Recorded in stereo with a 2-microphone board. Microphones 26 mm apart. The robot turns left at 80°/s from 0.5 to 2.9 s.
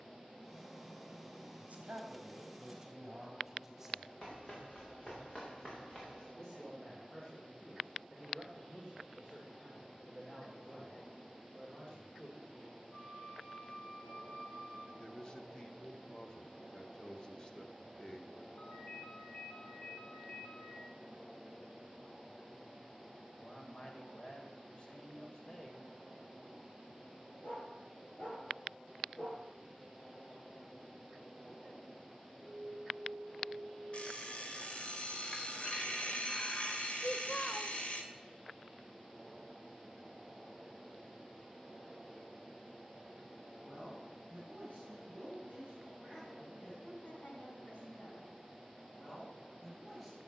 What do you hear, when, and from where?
1.6 s a man speaking: 65° right, 3.5 m; by 4.1 s 170° right, 3.5 m
4.2 s running footsteps: 40° left (ahead or behind), 6 m; by 6.3 s 35° left (ahead or behind), 5 m
6.4 s a man speaking: 25° left (ahead or behind), 2.5 m
12.9 s a flute: 80° left, 5.5 m
15.0 s a man speaking: 30° left (ahead or behind), 1.4 m
18.6 s a ringtone: 90° left, 3 m
23.3 s a man speaking: 35° left (ahead or behind), 2.5 m
27.4 s a dog barking: 65° left (ahead or behind), 4 m
32.4 s an alarm: 10° left (ahead or behind), 5.5 m
33.9 s an alarm clock: 45° left (ahead or behind), 1.6 m
37.0 s a child speaking: 30° left (ahead or behind), 0.6 m
43.6 s a man speaking: 50° left (ahead or behind), 6 m
46.8 s a woman speaking: 60° left (ahead or behind), 4.5 m
48.9 s a man speaking: 5° left (ahead or behind), 6 m